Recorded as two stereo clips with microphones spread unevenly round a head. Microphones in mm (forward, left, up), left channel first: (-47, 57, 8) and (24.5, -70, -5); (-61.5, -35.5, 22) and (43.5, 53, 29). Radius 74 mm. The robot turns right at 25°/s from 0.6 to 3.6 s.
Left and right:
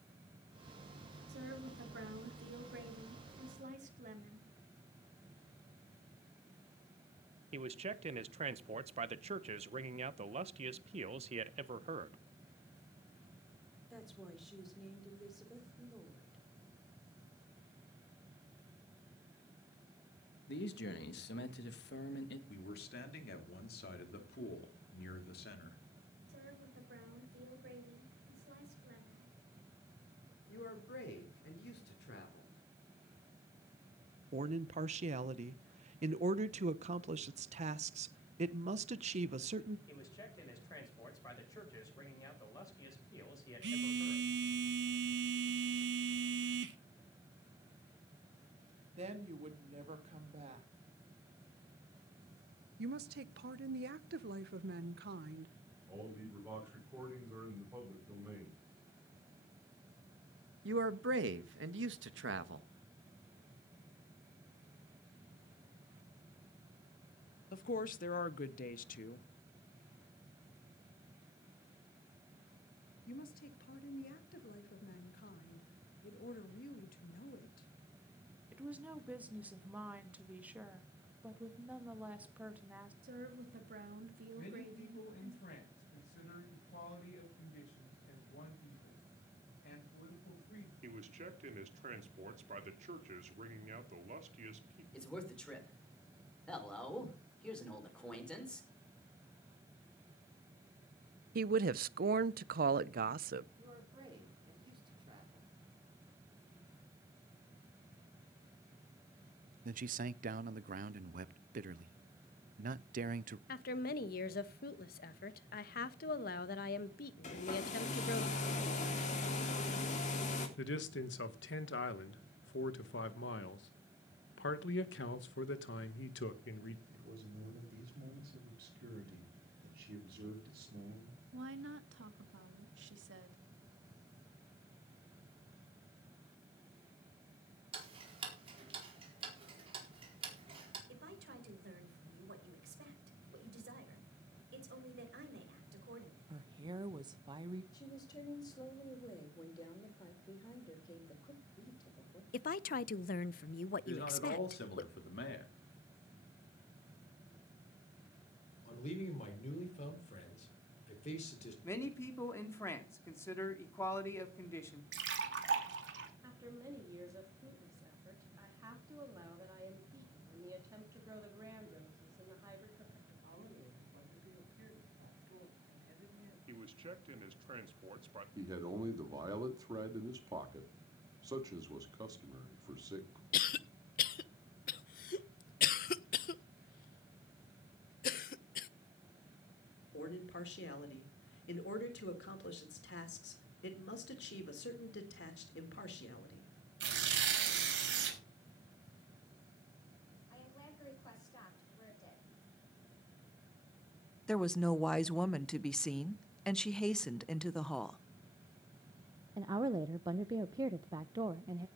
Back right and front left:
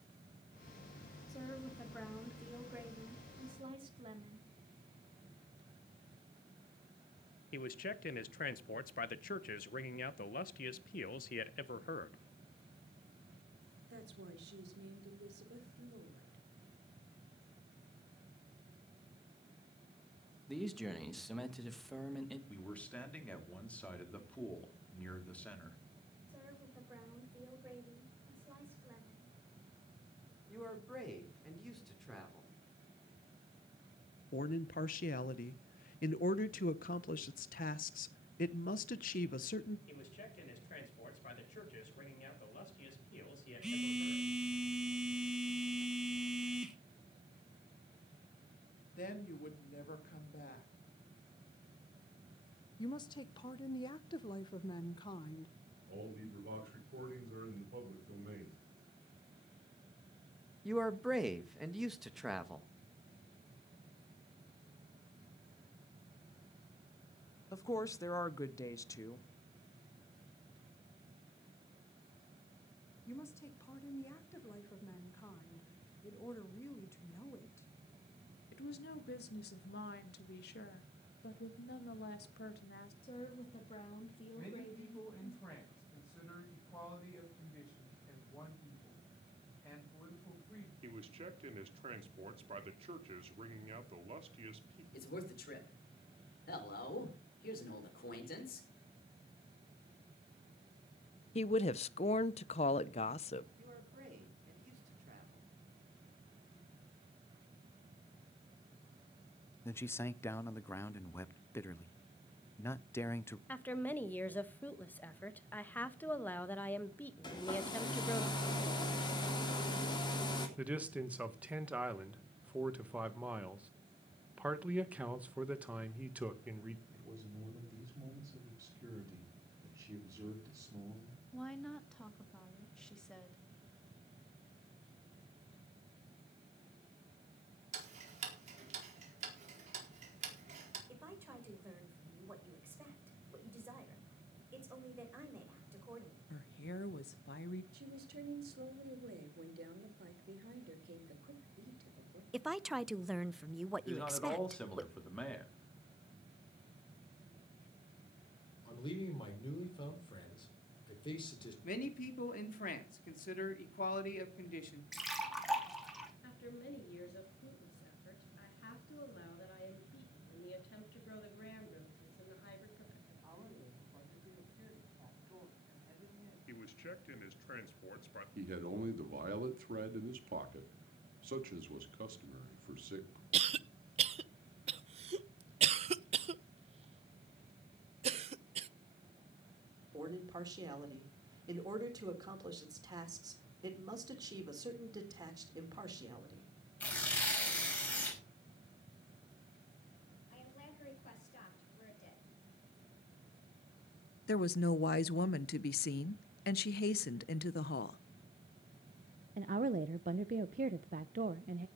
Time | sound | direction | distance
1.3 | a woman speaking | 75° right | 3 m
7.5 | a man speaking | 110° right | 1.1 m
13.9 | a woman speaking | 30° left | 3.5 m
20.5 | a man speaking | 130° left | 2 m
22.5 | a man speaking | 140° left | 3 m
26.3 | a woman speaking | 35° right | 5.5 m
30.5 | a man speaking | 130° left | 4 m
34.3 | a man speaking | 105° right | 0.9 m
39.9 | a man speaking | 175° right | 7 m
43.6 | a phone buzzing | 45° right | 1.3 m
49.0 | a woman speaking | 105° right | 2.5 m
52.8 | a woman speaking | 80° right | 1.0 m
55.9 | a man speaking | 20° left | 8 m
60.6 | a man speaking | 45° right | 1.5 m
67.5 | a woman speaking | 155° left | 0.9 m
73.1 | a woman speaking | 150° left | 2 m
78.5 | a woman speaking | 140° right | 2 m
83.0 | a woman speaking | 85° right | 3 m
84.3 | a man speaking | 150° left | 6 m
90.8 | a man speaking | 15° right | 2.5 m
94.9 | a man speaking | 155° right | 5.5 m
101.3 | a woman speaking | 90° right | 0.7 m
103.6 | a man speaking | straight ahead | 4.5 m
109.7 | a man speaking | 70° right | 0.7 m
113.5 | a woman speaking | 140° left | 1.3 m
117.2 | a hair dryer | 160° left | 3.5 m
120.6 | a man speaking | 120° left | 1.8 m
126.9 | a man speaking | 30° right | 9 m
131.3 | a woman speaking | 55° right | 1.9 m
137.7 | ticking | 5° right | 4 m
140.9 | a woman speaking | 35° right | 5 m
146.3 | a woman speaking | 125° right | 1.1 m
147.7 | a woman speaking | 55° left | 4 m
152.3 | a woman speaking | 125° left | 0.6 m
153.8 | a man speaking | 135° left | 3.5 m
158.7 | a man speaking | 165° left | 4.5 m
161.6 | a man speaking | 170° right | 2.5 m
164.9 | a splash | 50° right | 3 m
166.2 | a woman speaking | 130° right | 3 m
173.1 | a woman speaking | 35° right | 9.5 m
176.5 | a man speaking | 115° right | 2 m
178.3 | a man speaking | 10° left | 2.5 m
183.3 | a cough | 85° left | 0.8 m
189.9 | a man speaking | 105° left | 4 m
196.8 | tearing paper | 60° right | 5 m
200.3 | a woman speaking | 175° right | 6.5 m
204.3 | a woman speaking | 155° right | 0.7 m
209.4 | a woman speaking | 10° left | 0.5 m